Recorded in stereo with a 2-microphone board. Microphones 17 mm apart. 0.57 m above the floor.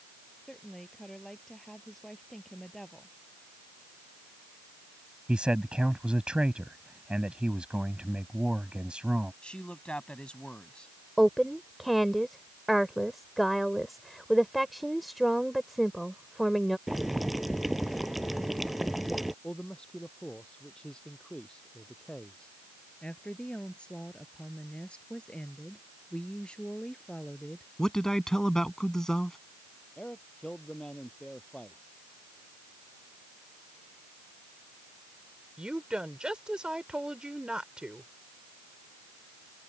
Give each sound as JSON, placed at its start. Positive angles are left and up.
{"t": 0.5, "sound": "a woman speaking", "side_deg": 20}
{"t": 5.3, "sound": "a man speaking", "side_deg": -70}
{"t": 9.4, "sound": "a woman speaking", "side_deg": 65}
{"t": 11.2, "sound": "a woman speaking", "side_deg": 0}
{"t": 16.9, "sound": "boiling", "side_deg": -5}
{"t": 19.4, "sound": "a man speaking", "side_deg": 65}
{"t": 23.0, "sound": "a woman speaking", "side_deg": 75}
{"t": 27.8, "sound": "a man speaking", "side_deg": 30}
{"t": 30.0, "sound": "a man speaking", "side_deg": 60}
{"t": 35.6, "sound": "a woman speaking", "side_deg": -60}